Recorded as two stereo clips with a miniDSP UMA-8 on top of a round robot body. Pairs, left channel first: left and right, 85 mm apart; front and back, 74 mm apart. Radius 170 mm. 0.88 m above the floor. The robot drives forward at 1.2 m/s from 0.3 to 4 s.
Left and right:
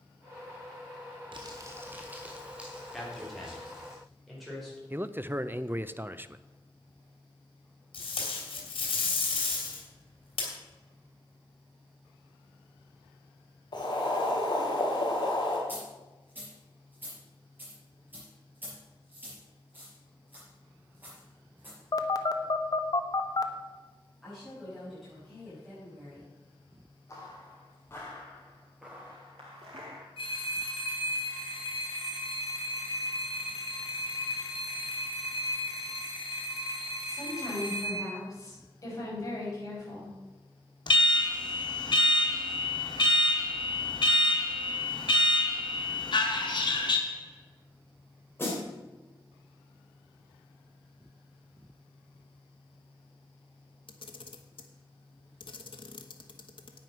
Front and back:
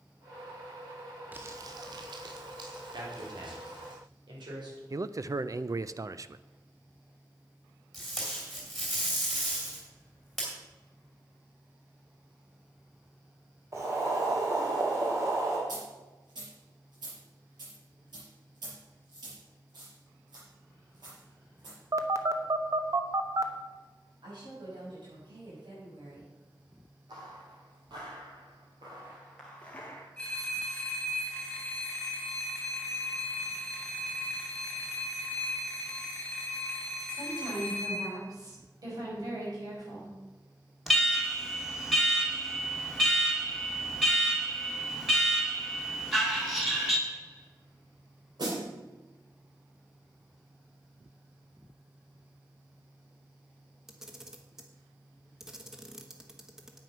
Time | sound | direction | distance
1.3 | crumpling | 115° right | 0.5 m
2.9 | a man speaking | straight behind | 3.5 m
4.9 | a man speaking | 150° right | 0.6 m
7.9 | tape being pulled | 90° left | 3 m
13.7 | boiling | 125° left | 2.5 m
15.7 | a dropped coin | 160° right | 5 m
21.9 | a phone buzzing | 135° left | 1.0 m
24.2 | a woman speaking | straight behind | 6 m
27.1 | footsteps | 150° left | 2.5 m
30.2 | a phone ringing | 80° left | 2.5 m
37.1 | a woman speaking | 145° left | 6 m
40.9 | an alarm | 90° left | 2 m
48.4 | a snare drum | 155° left | 3.5 m
53.9 | a camera shutter | 95° left | 1.4 m